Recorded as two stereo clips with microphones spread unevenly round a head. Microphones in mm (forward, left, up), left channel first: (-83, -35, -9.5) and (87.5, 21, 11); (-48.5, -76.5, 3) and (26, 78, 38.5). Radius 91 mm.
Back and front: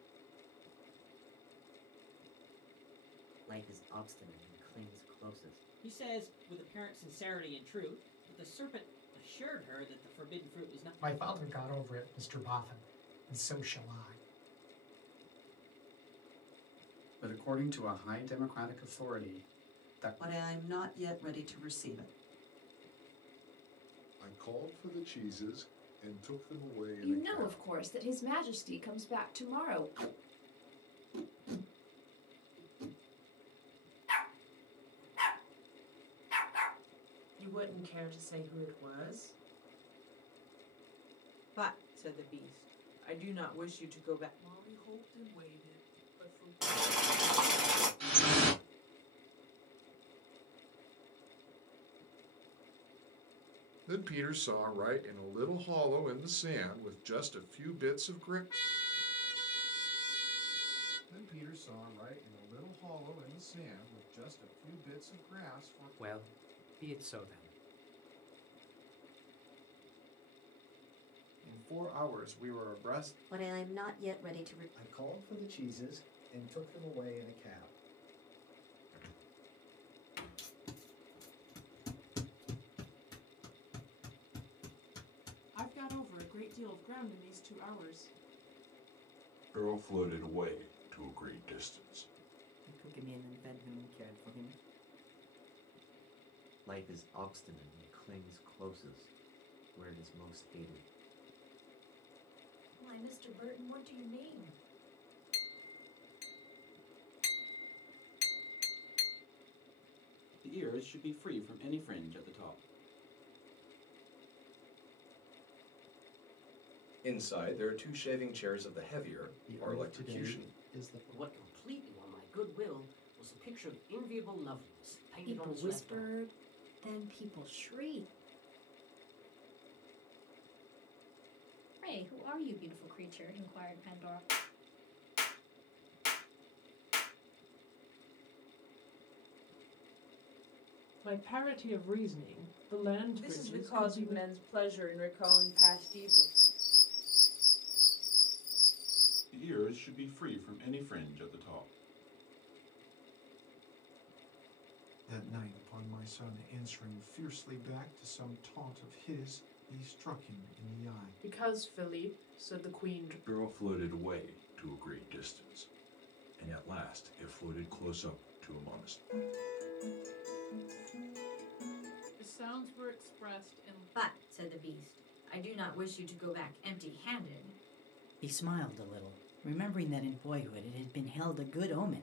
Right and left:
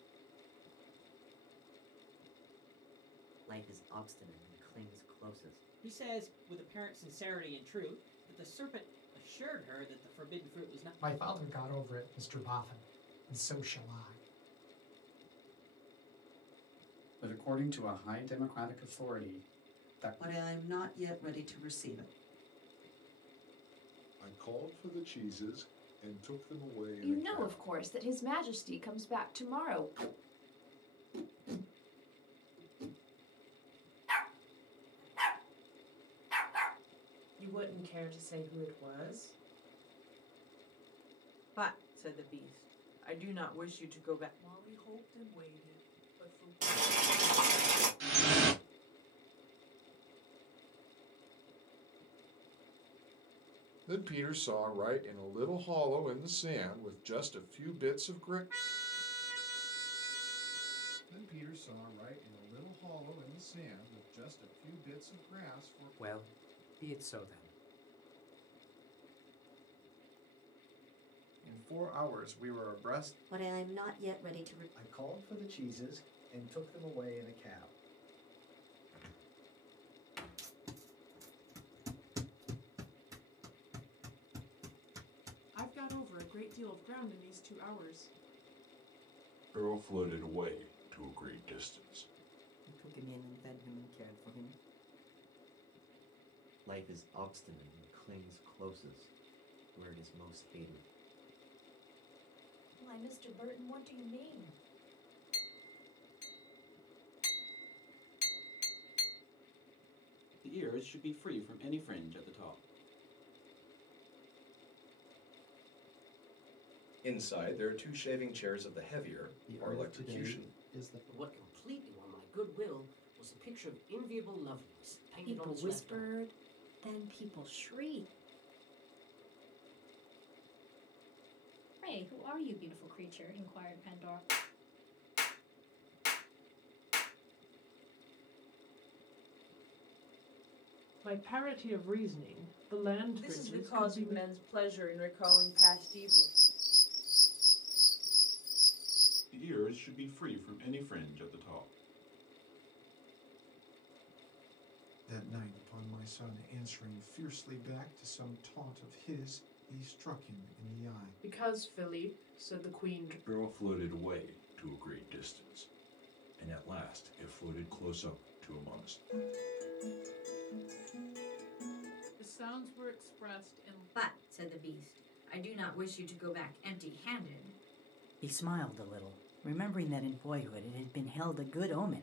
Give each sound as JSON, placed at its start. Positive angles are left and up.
{"t": 3.5, "sound": "a man speaking", "azimuth_deg": 50, "distance_m": 1.1}
{"t": 5.8, "sound": "a man speaking", "azimuth_deg": 140, "distance_m": 0.7}
{"t": 11.0, "sound": "a man speaking", "azimuth_deg": -175, "distance_m": 1.9}
{"t": 17.2, "sound": "a man speaking", "azimuth_deg": 180, "distance_m": 1.7}
{"t": 20.2, "sound": "a woman speaking", "azimuth_deg": -160, "distance_m": 1.8}
{"t": 24.2, "sound": "a man speaking", "azimuth_deg": -155, "distance_m": 0.8}
{"t": 27.0, "sound": "a woman speaking", "azimuth_deg": 165, "distance_m": 1.1}
{"t": 30.0, "sound": "tape being pulled", "azimuth_deg": 25, "distance_m": 0.8}
{"t": 34.1, "sound": "a dog barking", "azimuth_deg": 150, "distance_m": 1.1}
{"t": 37.4, "sound": "a woman speaking", "azimuth_deg": 15, "distance_m": 0.8}
{"t": 41.6, "sound": "a woman speaking", "azimuth_deg": 175, "distance_m": 1.1}
{"t": 44.4, "sound": "a woman speaking", "azimuth_deg": -170, "distance_m": 2.0}
{"t": 46.6, "sound": "boiling", "azimuth_deg": 110, "distance_m": 1.0}
{"t": 48.0, "sound": "dripping", "azimuth_deg": 80, "distance_m": 1.2}
{"t": 53.9, "sound": "a man speaking", "azimuth_deg": 0, "distance_m": 0.6}
{"t": 58.5, "sound": "a trumpet", "azimuth_deg": 125, "distance_m": 1.0}
{"t": 61.1, "sound": "a man speaking", "azimuth_deg": 95, "distance_m": 1.6}
{"t": 66.0, "sound": "a man speaking", "azimuth_deg": -75, "distance_m": 0.5}
{"t": 71.4, "sound": "a man speaking", "azimuth_deg": 65, "distance_m": 0.9}
{"t": 73.3, "sound": "a woman speaking", "azimuth_deg": 110, "distance_m": 0.8}
{"t": 74.8, "sound": "a man speaking", "azimuth_deg": 165, "distance_m": 1.5}
{"t": 78.9, "sound": "a cupboard door", "azimuth_deg": 155, "distance_m": 0.6}
{"t": 80.4, "sound": "tape being pulled", "azimuth_deg": 140, "distance_m": 0.9}
{"t": 85.5, "sound": "a woman speaking", "azimuth_deg": -110, "distance_m": 1.3}
{"t": 89.5, "sound": "a man speaking", "azimuth_deg": 130, "distance_m": 1.2}
{"t": 92.7, "sound": "a man speaking", "azimuth_deg": -65, "distance_m": 0.8}
{"t": 96.7, "sound": "a man speaking", "azimuth_deg": 110, "distance_m": 0.6}
{"t": 102.8, "sound": "a woman speaking", "azimuth_deg": -165, "distance_m": 1.9}
{"t": 105.3, "sound": "a clink", "azimuth_deg": -160, "distance_m": 1.7}
{"t": 110.4, "sound": "a man speaking", "azimuth_deg": -125, "distance_m": 0.9}
{"t": 117.0, "sound": "a man speaking", "azimuth_deg": -130, "distance_m": 1.3}
{"t": 119.5, "sound": "a man speaking", "azimuth_deg": -170, "distance_m": 2.0}
{"t": 121.1, "sound": "a man speaking", "azimuth_deg": 120, "distance_m": 1.2}
{"t": 125.3, "sound": "a woman speaking", "azimuth_deg": 30, "distance_m": 0.6}
{"t": 131.8, "sound": "a woman speaking", "azimuth_deg": -145, "distance_m": 0.9}
{"t": 134.3, "sound": "a clap", "azimuth_deg": -130, "distance_m": 0.8}
{"t": 141.0, "sound": "a woman speaking", "azimuth_deg": 155, "distance_m": 0.8}
{"t": 143.2, "sound": "a woman speaking", "azimuth_deg": -135, "distance_m": 1.6}
{"t": 145.2, "sound": "a bird", "azimuth_deg": -170, "distance_m": 0.7}
{"t": 149.3, "sound": "a man speaking", "azimuth_deg": -145, "distance_m": 1.5}
{"t": 155.1, "sound": "a man speaking", "azimuth_deg": -155, "distance_m": 1.7}
{"t": 161.2, "sound": "a woman speaking", "azimuth_deg": -140, "distance_m": 1.5}
{"t": 163.3, "sound": "a man speaking", "azimuth_deg": 180, "distance_m": 1.3}
{"t": 169.1, "sound": "a guitar", "azimuth_deg": -125, "distance_m": 1.3}
{"t": 172.2, "sound": "a woman speaking", "azimuth_deg": -125, "distance_m": 1.1}
{"t": 173.9, "sound": "a woman speaking", "azimuth_deg": -150, "distance_m": 1.5}
{"t": 178.2, "sound": "a man speaking", "azimuth_deg": 180, "distance_m": 0.5}